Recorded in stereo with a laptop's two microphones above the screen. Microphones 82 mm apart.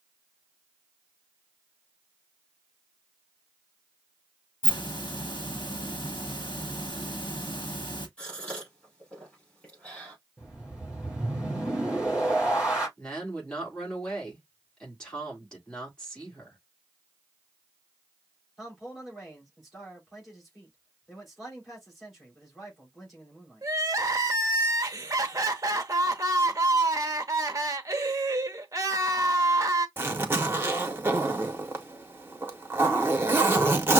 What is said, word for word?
Nan would not run away, and Tom did not see her. Tom pulled on the reins, and Star planted his feet. They went sliding past the sentry with his rifle glinting in the moonlight.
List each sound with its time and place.
4.6 s a hiss: 65° left (ahead or behind), 1.1 m
8.2 s a gasp: 10° left (ahead or behind), 4 m
10.4 s a whoosh: 15° right (ahead or behind), 3 m
13.0 s a woman speaking: 10° left (ahead or behind), 1.9 m
18.6 s a man speaking: centre (ahead or behind), 3 m
23.6 s crying: 45° right (ahead or behind), 0.8 m
30.0 s a zipper: 30° right (ahead or behind), 0.9 m